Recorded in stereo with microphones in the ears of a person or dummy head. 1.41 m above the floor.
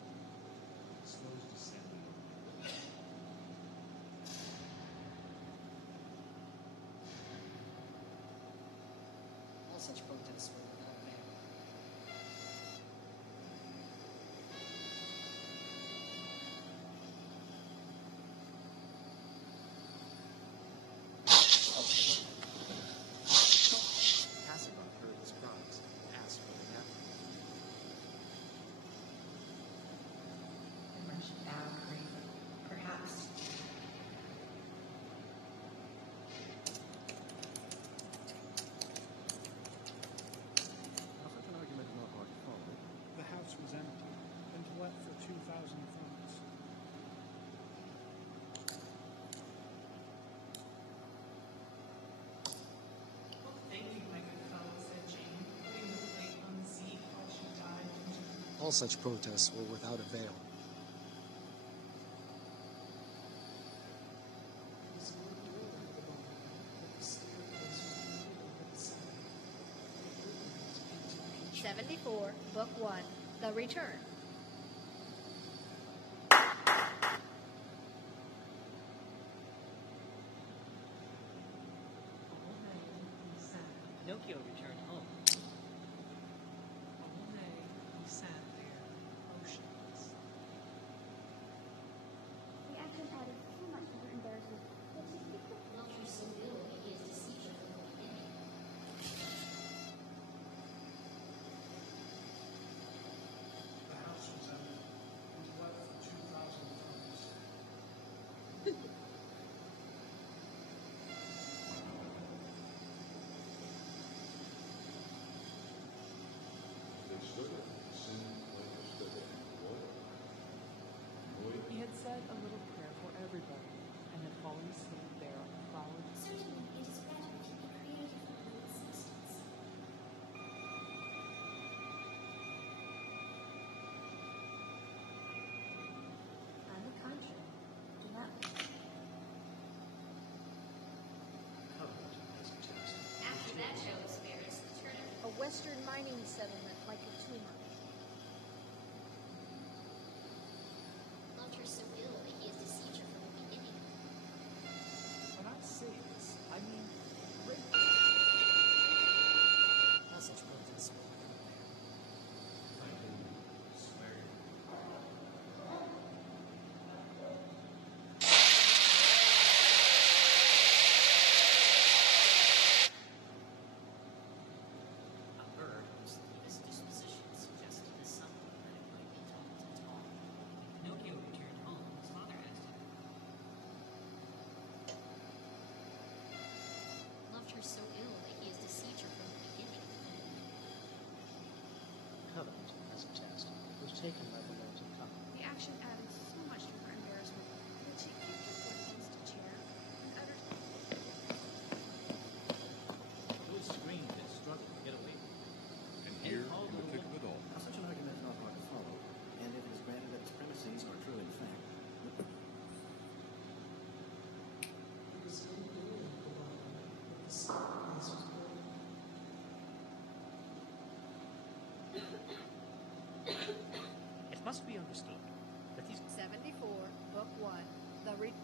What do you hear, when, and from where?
1.0 s a man speaking: 50° left (ahead or behind), 1.7 m
2.5 s a sneeze: 80° left, 7 m
4.2 s an explosion: 90° left, 9 m
9.7 s a man speaking: 55° left (ahead or behind), 2.5 m
14.5 s a trumpet: 5° left (ahead or behind), 3.5 m
21.3 s breathing: 30° right (ahead or behind), 0.7 m
24.4 s a man speaking: 80° right, 1.4 m
30.9 s a woman speaking: 15° left (ahead or behind), 9 m
33.3 s an explosion: 45° left (ahead or behind), 3.5 m
36.7 s typing on a keyboard: 50° right (ahead or behind), 1.6 m
41.2 s a man speaking: 60° right (ahead or behind), 0.5 m
43.1 s a man speaking: 40° left (ahead or behind), 0.7 m
48.5 s crushing: 25° right (ahead or behind), 1.3 m
53.4 s a woman speaking: 50° right (ahead or behind), 9.5 m
58.6 s a man speaking: 15° right (ahead or behind), 0.6 m
64.8 s a woman speaking: 60° left (ahead or behind), 4 m
71.6 s a woman speaking: 5° right (ahead or behind), 1.3 m
76.3 s a clap: 15° left (ahead or behind), 0.6 m
82.3 s a woman speaking: 85° right, 2.5 m
83.8 s a man speaking: 10° left (ahead or behind), 1.8 m
85.3 s crushing: 65° left (ahead or behind), 0.6 m
87.0 s a woman speaking: 75° right (ahead or behind), 2.5 m
92.7 s a woman speaking: 10° right (ahead or behind), 2 m
95.7 s a woman speaking: 35° right (ahead or behind), 7 m
98.8 s tearing paper: 40° right (ahead or behind), 8 m
103.9 s a man speaking: 70° left (ahead or behind), 8.5 m
108.7 s a giggle: 40° left (ahead or behind), 0.8 m
111.7 s knocking: 40° right (ahead or behind), 9 m
116.9 s a man speaking: 55° left (ahead or behind), 3.5 m
121.7 s a woman speaking: 5° right (ahead or behind), 1.2 m
126.2 s a woman speaking: 80° left, 7 m
130.3 s a violin: 80° right, 7.5 m
136.7 s a woman speaking: 15° right (ahead or behind), 3.5 m
138.4 s a camera shutter: centre (ahead or behind), 2 m
141.6 s a man speaking: 75° left (ahead or behind), 4.5 m
143.2 s a woman speaking: 55° right (ahead or behind), 7.5 m
145.2 s a woman speaking: 15° right (ahead or behind), 0.8 m
151.3 s a woman speaking: 65° right (ahead or behind), 5.5 m
155.3 s a man speaking: 35° right (ahead or behind), 1.5 m
157.7 s a violin: 55° right (ahead or behind), 0.6 m
160.1 s a man speaking: 70° right (ahead or behind), 1.7 m
162.7 s a man speaking: 70° left (ahead or behind), 8.5 m
164.7 s a dog barking: 25° left (ahead or behind), 6.5 m
168.2 s a scream: 35° right (ahead or behind), 0.7 m
175.4 s a man speaking: 75° right (ahead or behind), 4 m
180.6 s a man speaking: 60° left (ahead or behind), 5 m
184.9 s a cowbell: 65° right (ahead or behind), 1.1 m
187.3 s a woman speaking: 80° left, 2 m
192.2 s a man speaking: 25° left (ahead or behind), 1.7 m
195.3 s a woman speaking: 70° left (ahead or behind), 1.6 m
200.5 s running footsteps: 20° left (ahead or behind), 1.4 m; by 204.3 s 15° left (ahead or behind), 4 m
203.5 s a man speaking: 65° left (ahead or behind), 1.0 m
206.0 s a man speaking: 50° left (ahead or behind), 0.6 m
207.5 s a man speaking: 50° left (ahead or behind), 1.9 m
212.2 s a finger snap: 55° left (ahead or behind), 1.0 m
215.1 s a woman speaking: 65° left (ahead or behind), 5.5 m
217.5 s an explosion: 60° right (ahead or behind), 0.6 m
221.9 s a cough: 5° right (ahead or behind), 1.7 m
224.3 s a man speaking: centre (ahead or behind), 0.5 m
226.1 s a woman speaking: 45° right (ahead or behind), 0.7 m